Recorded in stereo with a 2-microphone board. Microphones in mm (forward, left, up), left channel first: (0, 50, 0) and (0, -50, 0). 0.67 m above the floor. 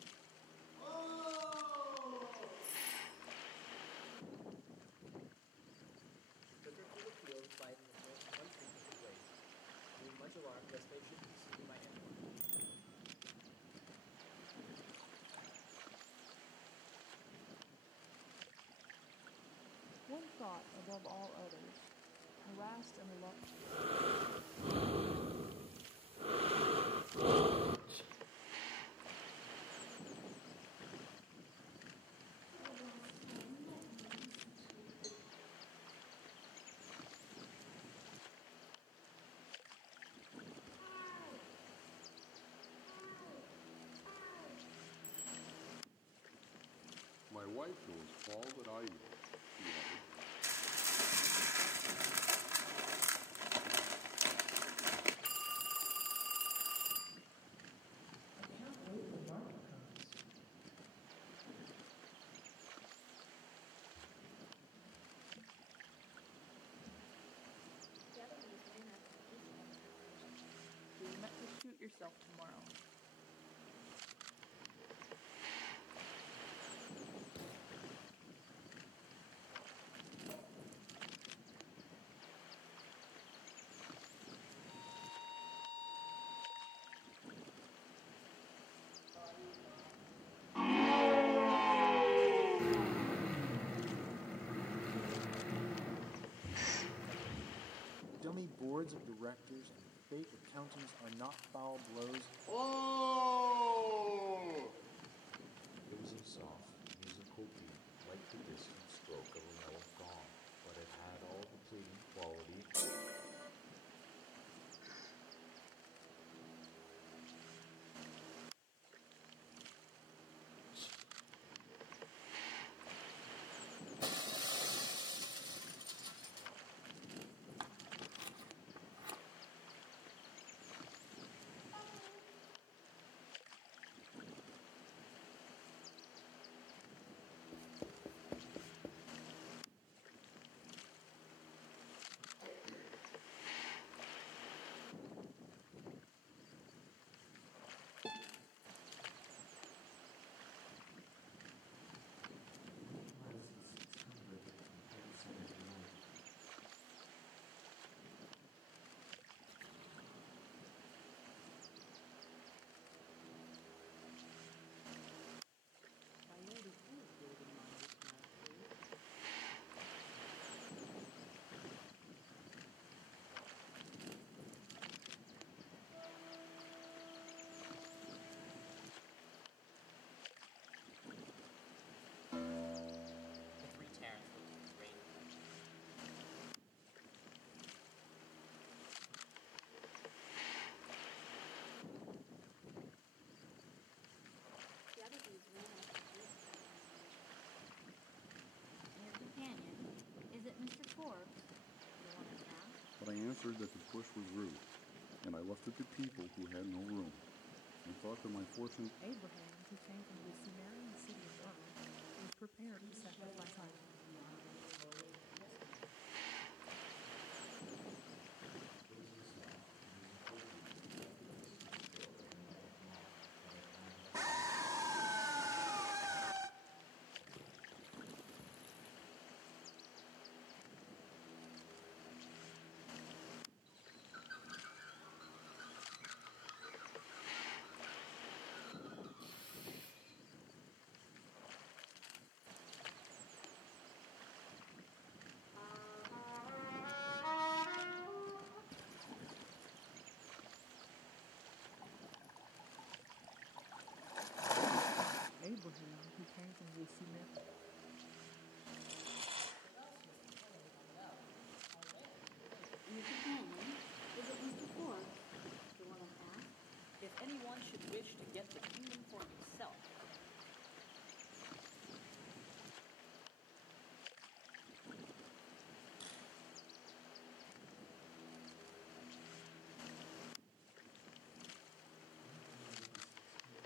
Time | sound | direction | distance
0.8 | a shout | 70° left (ahead or behind) | 8 m
2.6 | a doorbell | 10° left (ahead or behind) | 9 m
6.5 | a man speaking | 35° left (ahead or behind) | 2 m
12.4 | a bicycle bell | 45° left (ahead or behind) | 2.5 m
14.9 | dripping | 85° right | 2.5 m
20.1 | a woman speaking | 30° left (ahead or behind) | 0.7 m
23.4 | breathing | 80° right | 0.5 m
27.9 | whispering | 15° right (ahead or behind) | 0.5 m
32.5 | a woman speaking | 85° left | 8.5 m
35.0 | a cowbell | 40° left (ahead or behind) | 4 m
40.7 | a cat meowing | 55° left (ahead or behind) | 2 m
45.0 | a bicycle bell | 65° left (ahead or behind) | 6 m
47.3 | a man speaking | 5° left (ahead or behind) | 1.2 m
50.4 | dishes clattering | 30° right (ahead or behind) | 0.7 m
55.2 | a phone ringing | centre (ahead or behind) | 0.9 m
58.4 | a woman speaking | 35° left (ahead or behind) | 4.5 m
64.0 | footsteps | 40° left (ahead or behind) | 1.9 m
68.2 | a woman speaking | 15° left (ahead or behind) | 3 m
71.0 | a woman speaking | 10° right (ahead or behind) | 0.9 m
77.3 | an explosion | 60° left (ahead or behind) | 5.5 m
80.3 | a clink | 35° left (ahead or behind) | 4 m
84.6 | a violin | 85° left | 5.5 m
89.2 | a toilet flushing | 25° right (ahead or behind) | 4 m
90.5 | a scream | 5° right (ahead or behind) | 1.3 m
92.6 | a drill | 15° left (ahead or behind) | 10 m
96.5 | a cough | 35° right (ahead or behind) | 0.9 m
98.2 | a man speaking | 45° right (ahead or behind) | 0.7 m
102.5 | a shout | 10° left (ahead or behind) | 1.5 m
105.9 | a man speaking | 45° left (ahead or behind) | 1.7 m
112.7 | a chime | 20° right (ahead or behind) | 0.8 m
114.8 | a cough | 35° right (ahead or behind) | 1.9 m
120.7 | whispering | 60° left (ahead or behind) | 2 m
124.0 | breaking glass | 50° right (ahead or behind) | 1.1 m
127.6 | scissors | 50° right (ahead or behind) | 1.1 m
131.7 | a child speaking | 30° left (ahead or behind) | 4.5 m
137.5 | writing | 15° left (ahead or behind) | 0.6 m
142.4 | throat clearing | 45° left (ahead or behind) | 5 m
148.1 | a guitar | 15° right (ahead or behind) | 1.9 m
152.8 | a man speaking | 25° left (ahead or behind) | 5 m
159.5 | an explosion | 70° right (ahead or behind) | 2 m
166.3 | a woman speaking | 15° right (ahead or behind) | 1.3 m
175.9 | a flute | 50° right (ahead or behind) | 3 m
182.3 | a guitar | 30° right (ahead or behind) | 6.5 m
183.6 | a man speaking | 5° left (ahead or behind) | 3 m
195.0 | a woman speaking | 15° right (ahead or behind) | 2 m
198.9 | a woman speaking | 5° right (ahead or behind) | 1.3 m
203.0 | a man speaking | 25° left (ahead or behind) | 0.6 m
209.0 | a woman speaking | 25° left (ahead or behind) | 0.7 m
212.7 | a man speaking | 60° left (ahead or behind) | 7 m
218.9 | a man speaking | 60° left (ahead or behind) | 9.5 m
224.1 | a scream | 35° right (ahead or behind) | 1.0 m
227.1 | tearing paper | 75° left (ahead or behind) | 4 m
233.7 | a bird | 10° right (ahead or behind) | 5 m
239.2 | tearing paper | 55° left (ahead or behind) | 5.5 m
245.6 | a trumpet | 45° left (ahead or behind) | 2.5 m
248.7 | a splash | 35° left (ahead or behind) | 0.6 m
255.4 | a woman speaking | 25° right (ahead or behind) | 0.6 m
257.4 | crumpling | 80° right | 2.5 m
259.6 | a man speaking | 55° left (ahead or behind) | 3.5 m
262.9 | a woman speaking | 45° left (ahead or behind) | 1.4 m
267.0 | a man speaking | 20° left (ahead or behind) | 1.1 m
269.2 | a squeak | 40° right (ahead or behind) | 5 m
276.0 | a camera shutter | 55° left (ahead or behind) | 5.5 m
282.2 | a man speaking | 30° left (ahead or behind) | 7 m